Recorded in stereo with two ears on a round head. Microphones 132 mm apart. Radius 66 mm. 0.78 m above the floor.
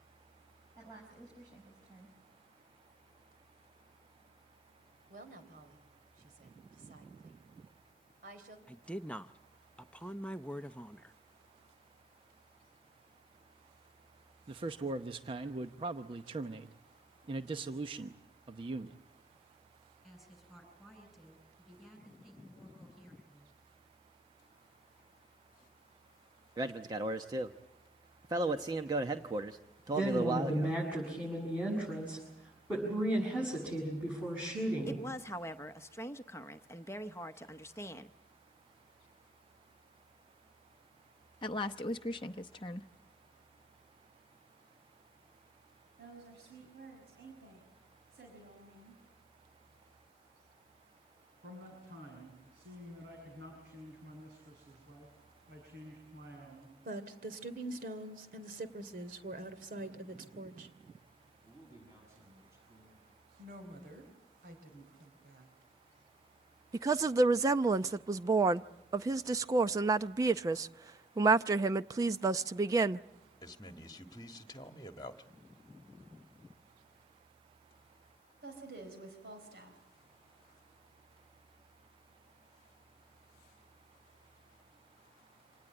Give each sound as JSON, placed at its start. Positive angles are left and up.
{"t": 0.8, "sound": "a woman speaking", "side_deg": -25, "distance_m": 5.0}
{"t": 5.1, "sound": "a woman speaking", "side_deg": -60, "distance_m": 4.0}
{"t": 8.7, "sound": "a woman speaking", "side_deg": 10, "distance_m": 0.7}
{"t": 14.5, "sound": "a man speaking", "side_deg": -35, "distance_m": 0.8}
{"t": 20.0, "sound": "a woman speaking", "side_deg": 0, "distance_m": 8.0}
{"t": 26.6, "sound": "a man speaking", "side_deg": -30, "distance_m": 0.9}
{"t": 29.9, "sound": "a woman speaking", "side_deg": -10, "distance_m": 7.0}
{"t": 34.9, "sound": "a woman speaking", "side_deg": 20, "distance_m": 0.9}
{"t": 41.4, "sound": "a woman speaking", "side_deg": 35, "distance_m": 0.7}
{"t": 46.0, "sound": "a woman speaking", "side_deg": -80, "distance_m": 6.0}
{"t": 51.4, "sound": "a man speaking", "side_deg": -85, "distance_m": 6.5}
{"t": 56.9, "sound": "a woman speaking", "side_deg": -60, "distance_m": 2.5}
{"t": 61.4, "sound": "a man speaking", "side_deg": -20, "distance_m": 6.5}
{"t": 63.4, "sound": "a woman speaking", "side_deg": -70, "distance_m": 5.0}
{"t": 66.7, "sound": "a woman speaking", "side_deg": -25, "distance_m": 0.5}
{"t": 73.4, "sound": "a man speaking", "side_deg": 25, "distance_m": 1.6}
{"t": 78.4, "sound": "a woman speaking", "side_deg": -80, "distance_m": 4.5}